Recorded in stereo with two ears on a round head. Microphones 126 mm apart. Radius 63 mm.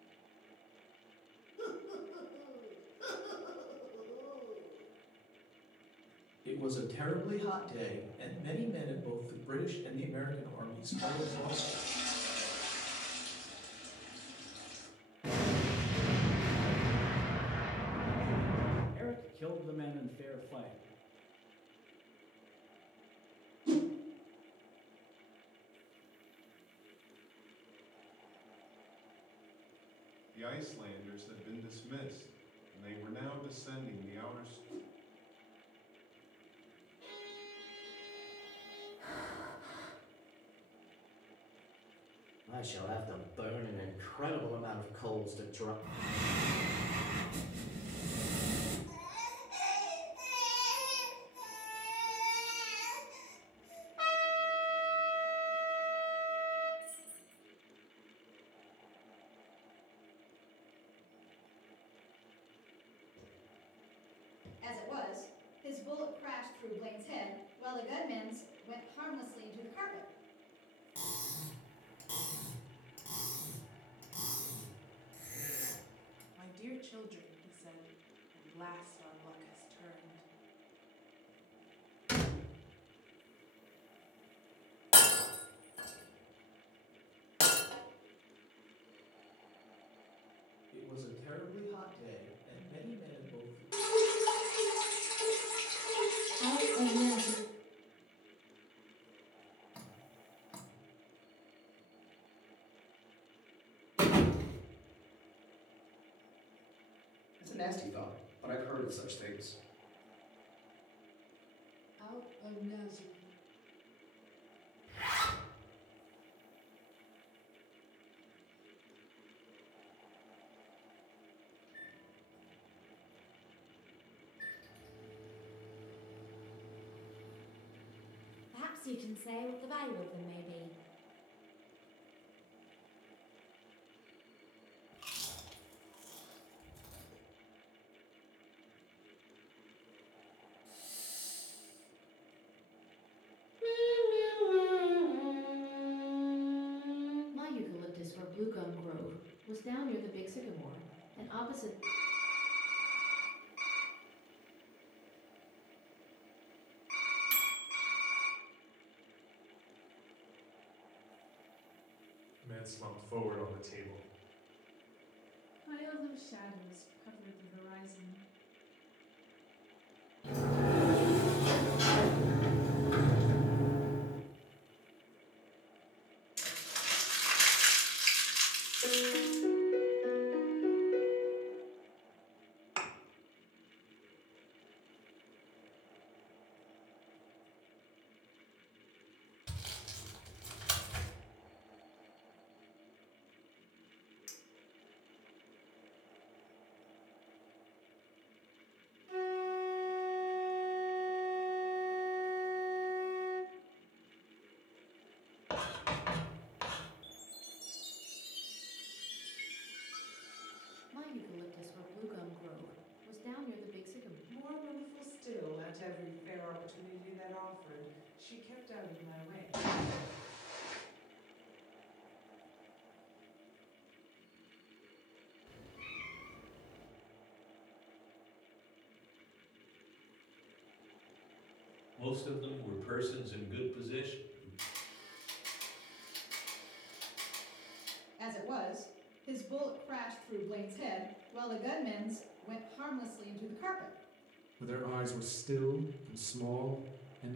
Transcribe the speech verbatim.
It was a terribly hot day, and many men in both the British and the American armies huddled across. Eric killed the men in fair fight. The Icelanders had been dismissed, and they were now descending the outer street. I shall have to burn an incredible amount of coals to drop. As it was, his bullet crashed through Blaine's head, while the gunman's went harmlessly into the carpet. My dear children, he said, at last our luck has turned. It was a terribly hot day, and many men in both. It's a nasty thought, but I've heard of such things. Out of Nazareth. Perhaps you can say what the value of them may be. Where Blue Gum Grove was down near the Big Sycamore, and opposite. The man slumped forward on the table. Piles of shadows covered the horizon. At every fair opportunity that offered, she kept out of my way. Most of them were persons in good position. As it was, his bullet crashed through Blaine's head, while the gunman's went harmlessly into the carpet. Their eyes were still and small and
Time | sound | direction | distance
1.6 | laughter | 60° left (ahead or behind) | 0.9 m
6.5 | a woman speaking | 40° left (ahead or behind) | 1.2 m
10.9 | a toilet flushing | 65° left (ahead or behind) | 1.9 m
15.2 | an explosion | 10° right (ahead or behind) | 0.9 m
18.9 | a man speaking | 5° left (ahead or behind) | 0.6 m
23.7 | a whoosh | 35° right (ahead or behind) | 0.5 m
30.3 | a man speaking | 10° right (ahead or behind) | 1.3 m
34.7 | a whoosh | 15° right (ahead or behind) | 1.0 m
37.0 | a violin | 55° left (ahead or behind) | 1.7 m
39.0 | breathing | 30° left (ahead or behind) | 1.5 m
42.5 | a man speaking | 15° left (ahead or behind) | 1.2 m
45.8 | breathing | 60° right (ahead or behind) | 0.8 m
48.9 | a baby crying | 45° left (ahead or behind) | 1.4 m
54.0 | a trumpet | 30° left (ahead or behind) | 1.4 m
56.8 | keys jangling | 5° left (ahead or behind) | 1.5 m
63.2 | footsteps | 45° left (ahead or behind) | 1.6 m
64.6 | a woman speaking | 60° left (ahead or behind) | 1.4 m
71.0 | cutlery clinking | 15° left (ahead or behind) | 0.8 m
76.4 | a woman speaking | centre (ahead or behind) | 0.7 m
82.1 | a door slam | 10° left (ahead or behind) | 0.6 m
84.9 | breaking glass | 45° left (ahead or behind) | 0.9 m
87.7 | a snare drum | 35° right (ahead or behind) | 0.7 m
90.7 | a woman speaking | 50° left (ahead or behind) | 1.1 m
93.7 | dripping | 30° left (ahead or behind) | 0.7 m
96.4 | a woman speaking | 15° right (ahead or behind) | 1.0 m
99.7 | dripping | 10° left (ahead or behind) | 0.5 m
104.0 | a thud | 20° right (ahead or behind) | 0.8 m
107.4 | a man speaking | 65° left (ahead or behind) | 1.6 m
112.0 | a woman speaking | 25° left (ahead or behind) | 1.1 m
114.9 | a zipper | 10° left (ahead or behind) | 1.0 m
121.7 | a microwave | 70° left (ahead or behind) | 1.5 m
128.5 | a woman speaking | 35° left (ahead or behind) | 0.7 m
134.9 | chewing | centre (ahead or behind) | 0.7 m
140.7 | a hiss | 10° left (ahead or behind) | 1.5 m
143.6 | singing | 15° left (ahead or behind) | 1.5 m
147.3 | a woman speaking | 50° left (ahead or behind) | 1.3 m
151.8 | typing on a keyboard | 15° left (ahead or behind) | 1.6 m
157.3 | a microwave | 50° right (ahead or behind) | 0.6 m
162.4 | a man speaking | 15° right (ahead or behind) | 1.3 m
165.7 | a woman speaking | 30° left (ahead or behind) | 0.5 m
170.2 | a sliding door | 50° left (ahead or behind) | 0.9 m
176.4 | crumpling | 5° left (ahead or behind) | 0.9 m
178.8 | a piano | 60° left (ahead or behind) | 0.7 m
182.8 | a thud | 35° right (ahead or behind) | 0.7 m
189.5 | sawing | 5° right (ahead or behind) | 0.8 m
194.3 | a clink | 55° left (ahead or behind) | 0.8 m
199.1 | a flute | 60° right (ahead or behind) | 0.6 m
205.5 | writing | 20° left (ahead or behind) | 0.7 m
207.0 | a chime | 35° left (ahead or behind) | 1.9 m
210.9 | a woman speaking | 20° right (ahead or behind) | 0.6 m
214.3 | a woman speaking | 30° left (ahead or behind) | 2.0 m
219.5 | a splash | 45° left (ahead or behind) | 1.9 m
225.5 | a cat meowing | 40° left (ahead or behind) | 1.9 m
232.0 | a man speaking | 45° left (ahead or behind) | 1.3 m
234.6 | a camera shutter | 30° left (ahead or behind) | 1.4 m
238.2 | a woman speaking | 35° right (ahead or behind) | 0.9 m
244.6 | a man speaking | 45° right (ahead or behind) | 0.5 m